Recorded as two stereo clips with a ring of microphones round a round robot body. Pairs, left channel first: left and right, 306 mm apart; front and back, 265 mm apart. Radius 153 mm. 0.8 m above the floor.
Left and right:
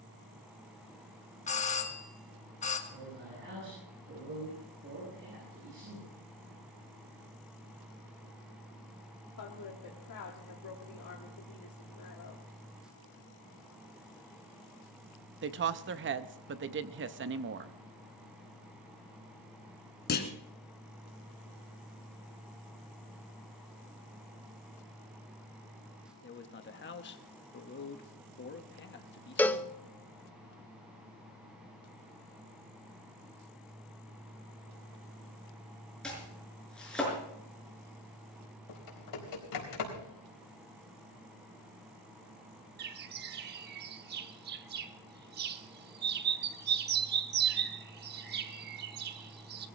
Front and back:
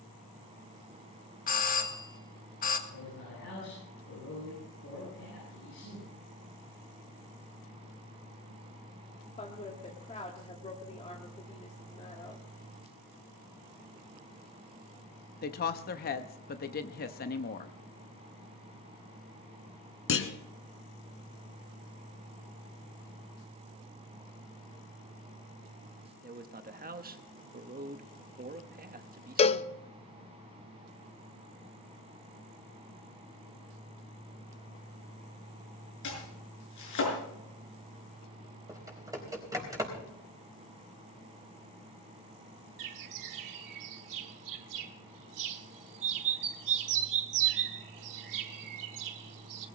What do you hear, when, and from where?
1.5 s a doorbell: 35° left, 1.6 m
2.9 s a man speaking: 40° right, 8.5 m
9.4 s a woman speaking: 65° left, 1.8 m
15.4 s a woman speaking: 50° right, 0.7 m
20.1 s a clunk: 35° left, 1.6 m
26.2 s a man speaking: 135° left, 1.3 m
29.4 s a cowbell: 15° left, 0.5 m
36.0 s chopping: 5° left, 6 m
38.7 s typing on a keyboard: 105° left, 4.5 m
42.8 s a bird: 150° right, 0.8 m